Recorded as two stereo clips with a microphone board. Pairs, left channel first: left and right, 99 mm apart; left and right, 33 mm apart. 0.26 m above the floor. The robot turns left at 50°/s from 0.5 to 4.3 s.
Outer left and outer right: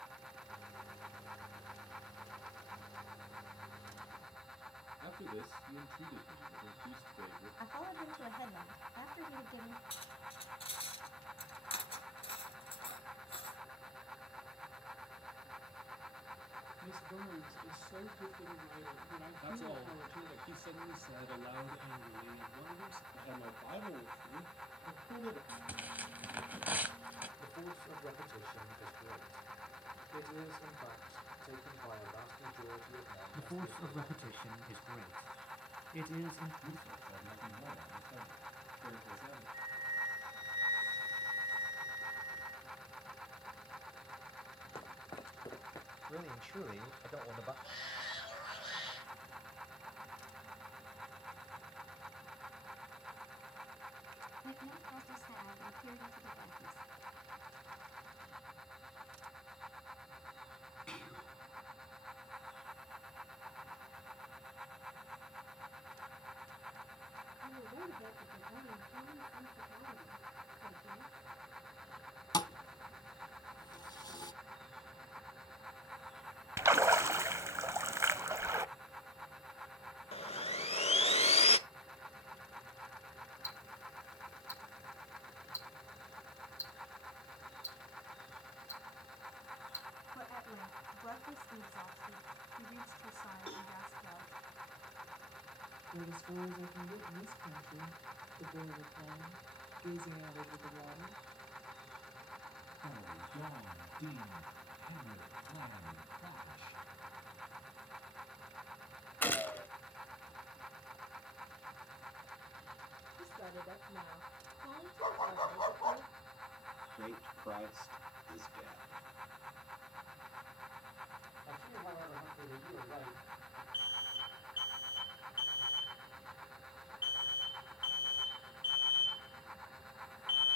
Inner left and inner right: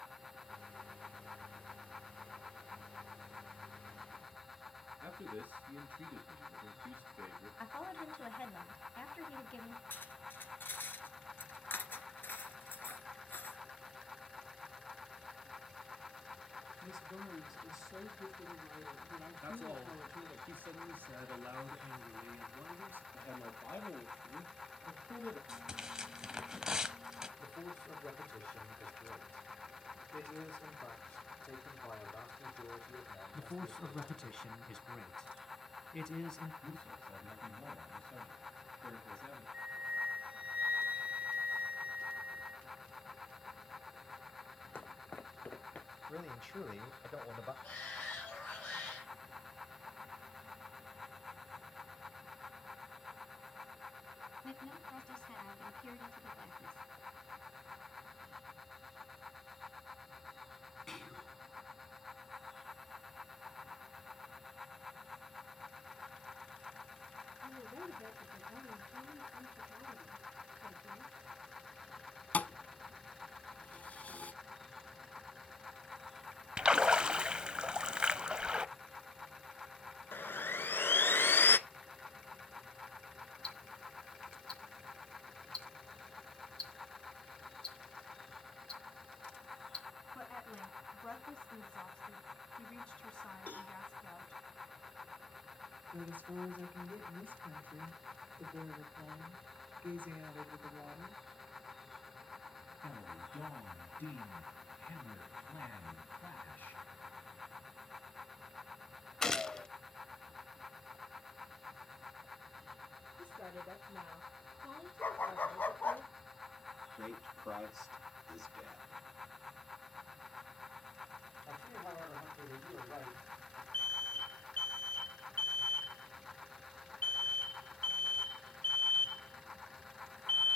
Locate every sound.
5.0 s a man speaking: 45° right (ahead or behind), 4 m
7.6 s a woman speaking: 35° left (ahead or behind), 2 m
9.9 s cutlery clinking: 70° left (ahead or behind), 2 m
16.8 s a woman speaking: 10° right (ahead or behind), 6 m
19.4 s a man speaking: 60° right (ahead or behind), 3 m
23.1 s a man speaking: 80° left, 5 m
25.5 s tearing paper: 15° right (ahead or behind), 1.2 m
27.4 s a man speaking: 50° left (ahead or behind), 9.5 m
33.3 s a man speaking: 15° left (ahead or behind), 2 m
36.6 s a man speaking: 25° left (ahead or behind), 4.5 m
39.5 s a flute: 35° right (ahead or behind), 1.6 m
44.8 s footsteps: 65° left (ahead or behind), 0.7 m; by 45.9 s 30° left (ahead or behind), 1.2 m
46.1 s a man speaking: 5° right (ahead or behind), 0.9 m
47.6 s a shout: 60° left (ahead or behind), 8.5 m
54.4 s a woman speaking: 30° left (ahead or behind), 2.5 m
60.9 s whispering: 10° left (ahead or behind), 2 m
67.4 s a woman speaking: 45° right (ahead or behind), 6 m
72.3 s a thud: 45° left (ahead or behind), 0.6 m
76.6 s a splash: 25° right (ahead or behind), 0.5 m
80.1 s sawing: 85° left, 0.6 m
83.4 s ticking: 25° left (ahead or behind), 3 m
90.2 s a woman speaking: 30° left (ahead or behind), 3 m
93.5 s a cowbell: 60° left (ahead or behind), 4 m
95.9 s a woman speaking: 50° right (ahead or behind), 5 m
102.8 s a man speaking: 60° left (ahead or behind), 4.5 m
109.2 s a gunshot: 20° left (ahead or behind), 0.6 m
113.2 s a woman speaking: 35° right (ahead or behind), 6.5 m
115.0 s a dog barking: 55° left (ahead or behind), 0.9 m
117.0 s a man speaking: 5° right (ahead or behind), 6 m
121.5 s a man speaking: 60° left (ahead or behind), 10 m
123.7 s an alarm: 50° left (ahead or behind), 5 m